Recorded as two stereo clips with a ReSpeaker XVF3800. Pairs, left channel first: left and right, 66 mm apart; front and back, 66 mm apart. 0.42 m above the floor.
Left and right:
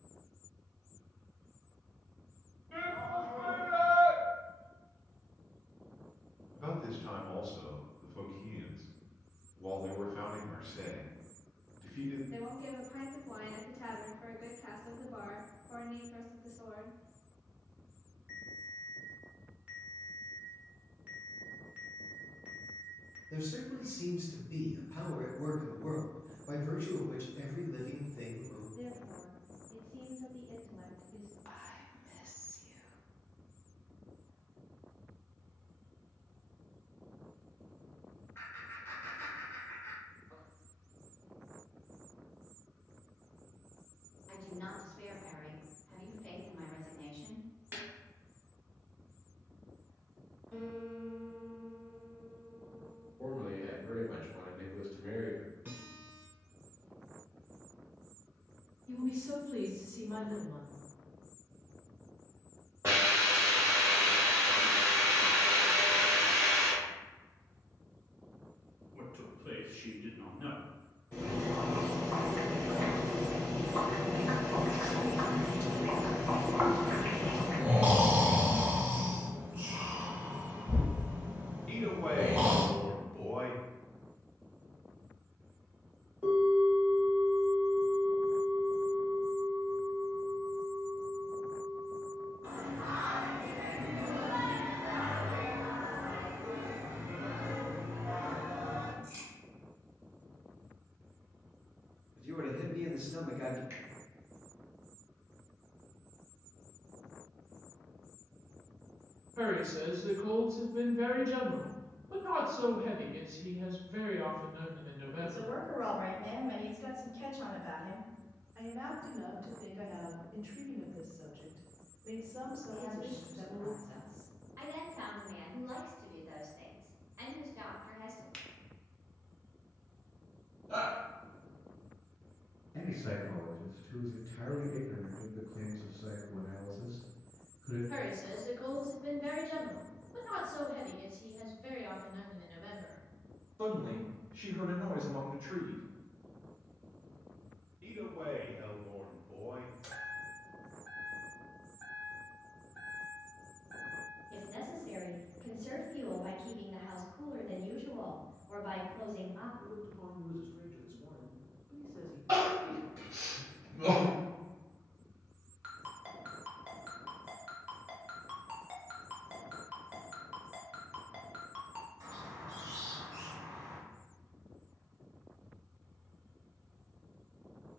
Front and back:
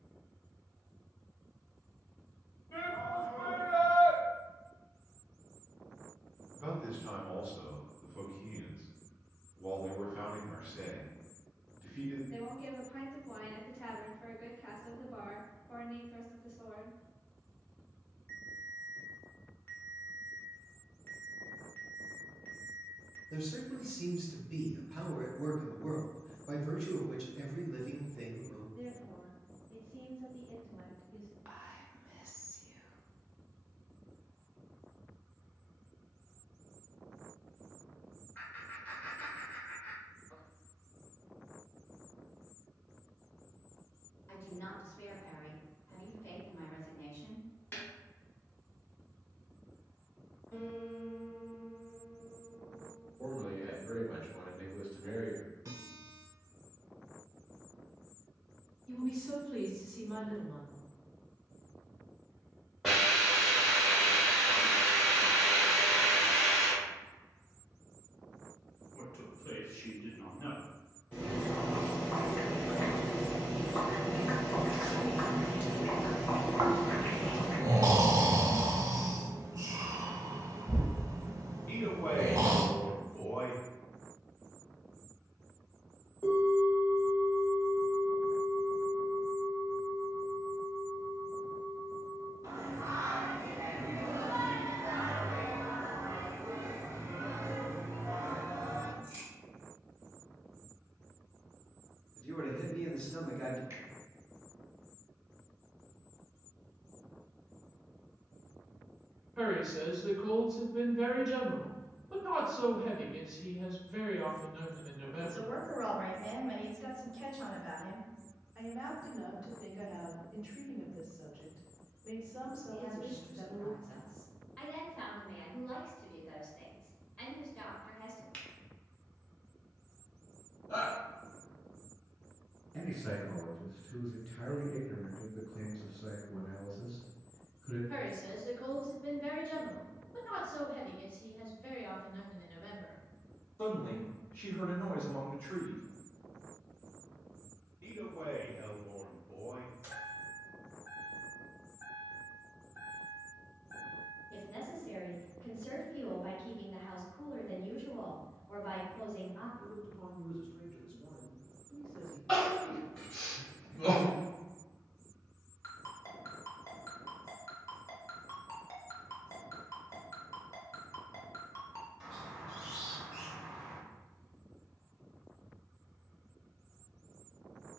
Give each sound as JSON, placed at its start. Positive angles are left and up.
{"t": 2.7, "sound": "a shout", "azimuth_deg": 10, "distance_m": 1.3}
{"t": 6.5, "sound": "a man speaking", "azimuth_deg": 165, "distance_m": 1.1}
{"t": 12.3, "sound": "a woman speaking", "azimuth_deg": 50, "distance_m": 1.8}
{"t": 18.3, "sound": "a ringtone", "azimuth_deg": -35, "distance_m": 0.6}
{"t": 23.3, "sound": "a man speaking", "azimuth_deg": 90, "distance_m": 0.9}
{"t": 28.7, "sound": "a woman speaking", "azimuth_deg": 130, "distance_m": 0.9}
{"t": 31.4, "sound": "whispering", "azimuth_deg": 140, "distance_m": 0.8}
{"t": 38.4, "sound": "laughter", "azimuth_deg": 55, "distance_m": 1.0}
{"t": 44.3, "sound": "a woman speaking", "azimuth_deg": 20, "distance_m": 1.3}
{"t": 47.7, "sound": "a snare drum", "azimuth_deg": -45, "distance_m": 0.9}
{"t": 50.5, "sound": "a piano", "azimuth_deg": 20, "distance_m": 1.1}
{"t": 53.2, "sound": "a man speaking", "azimuth_deg": 35, "distance_m": 1.5}
{"t": 55.6, "sound": "a guitar", "azimuth_deg": -150, "distance_m": 1.1}
{"t": 58.9, "sound": "a woman speaking", "azimuth_deg": 80, "distance_m": 1.5}
{"t": 62.8, "sound": "a hiss", "azimuth_deg": -90, "distance_m": 1.6}
{"t": 68.9, "sound": "a man speaking", "azimuth_deg": -35, "distance_m": 1.6}
{"t": 71.1, "sound": "boiling", "azimuth_deg": 45, "distance_m": 1.9}
{"t": 76.6, "sound": "snoring", "azimuth_deg": -150, "distance_m": 0.7}
{"t": 81.7, "sound": "a man speaking", "azimuth_deg": 25, "distance_m": 1.0}
{"t": 86.2, "sound": "a bell", "azimuth_deg": -40, "distance_m": 1.2}
{"t": 92.4, "sound": "singing", "azimuth_deg": -140, "distance_m": 0.8}
{"t": 99.0, "sound": "a crack", "azimuth_deg": 45, "distance_m": 1.9}
{"t": 102.2, "sound": "a man speaking", "azimuth_deg": -45, "distance_m": 1.0}
{"t": 103.7, "sound": "a finger snap", "azimuth_deg": -135, "distance_m": 1.2}
{"t": 109.4, "sound": "a woman speaking", "azimuth_deg": -100, "distance_m": 1.4}
{"t": 115.2, "sound": "a woman speaking", "azimuth_deg": 75, "distance_m": 1.6}
{"t": 118.5, "sound": "a woman speaking", "azimuth_deg": -115, "distance_m": 1.4}
{"t": 122.7, "sound": "a woman speaking", "azimuth_deg": -65, "distance_m": 1.9}
{"t": 124.6, "sound": "a woman speaking", "azimuth_deg": -70, "distance_m": 1.4}
{"t": 128.3, "sound": "a finger snap", "azimuth_deg": 30, "distance_m": 0.6}
{"t": 130.7, "sound": "a shout", "azimuth_deg": 20, "distance_m": 1.5}
{"t": 132.7, "sound": "a man speaking", "azimuth_deg": 75, "distance_m": 1.6}
{"t": 137.9, "sound": "a woman speaking", "azimuth_deg": 45, "distance_m": 1.0}
{"t": 143.6, "sound": "a man speaking", "azimuth_deg": -40, "distance_m": 1.1}
{"t": 147.8, "sound": "a man speaking", "azimuth_deg": -150, "distance_m": 1.5}
{"t": 149.8, "sound": "a chime", "azimuth_deg": -165, "distance_m": 1.0}
{"t": 154.3, "sound": "a woman speaking", "azimuth_deg": 40, "distance_m": 1.2}
{"t": 159.6, "sound": "a man speaking", "azimuth_deg": 65, "distance_m": 1.0}
{"t": 162.3, "sound": "crying", "azimuth_deg": -80, "distance_m": 1.9}
{"t": 165.6, "sound": "a ringtone", "azimuth_deg": -20, "distance_m": 0.7}
{"t": 172.0, "sound": "a squeak", "azimuth_deg": -95, "distance_m": 1.0}